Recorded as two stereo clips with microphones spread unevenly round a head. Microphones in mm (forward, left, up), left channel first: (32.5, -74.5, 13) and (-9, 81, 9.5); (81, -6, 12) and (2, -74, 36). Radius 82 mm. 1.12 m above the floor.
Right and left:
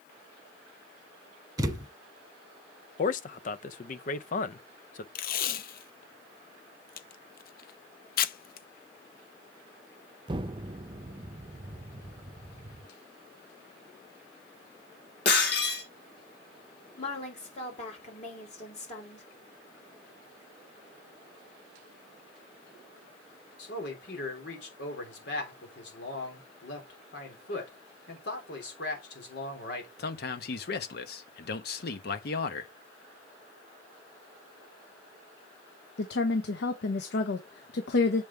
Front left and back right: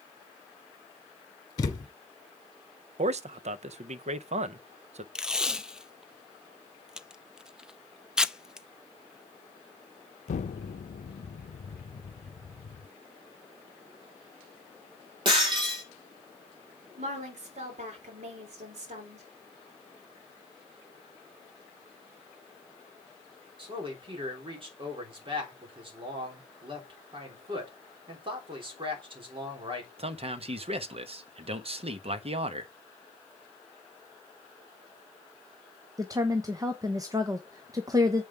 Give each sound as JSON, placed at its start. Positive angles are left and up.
{"t": 1.6, "sound": "a thud", "azimuth_deg": 75, "distance_m": 1.0}
{"t": 3.0, "sound": "a man speaking", "azimuth_deg": -120, "distance_m": 0.7}
{"t": 5.2, "sound": "tape being pulled", "azimuth_deg": -50, "distance_m": 0.6}
{"t": 10.3, "sound": "an explosion", "azimuth_deg": 40, "distance_m": 0.5}
{"t": 15.2, "sound": "breaking glass", "azimuth_deg": -105, "distance_m": 4.0}
{"t": 17.0, "sound": "a woman speaking", "azimuth_deg": -130, "distance_m": 3.5}
{"t": 23.6, "sound": "a man speaking", "azimuth_deg": -100, "distance_m": 3.5}
{"t": 30.0, "sound": "a man speaking", "azimuth_deg": -110, "distance_m": 1.2}
{"t": 36.0, "sound": "a woman speaking", "azimuth_deg": -80, "distance_m": 1.1}